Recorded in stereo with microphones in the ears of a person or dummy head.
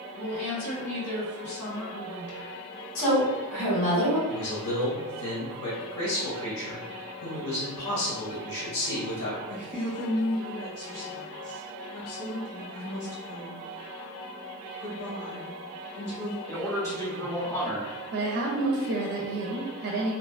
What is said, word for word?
We'll answer either for summer or winter. So, her mother was a little, thin, quick, graceful creature whom it was impossible that you should see without... I feel the need of exercise. Absolutely, I must go. Goodbye. Until... In order to do her more honor. But I have no fear that you, at any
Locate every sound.
0.1 s a woman speaking: 75° left (ahead or behind), 1.2 m
3.0 s a woman speaking: 70° left (ahead or behind), 1.7 m
4.3 s a man speaking: 75° left (ahead or behind), 1.6 m
9.5 s a woman speaking: 70° left (ahead or behind), 1.3 m
16.5 s a man speaking: 15° left (ahead or behind), 0.7 m
18.1 s a woman speaking: 45° right (ahead or behind), 0.5 m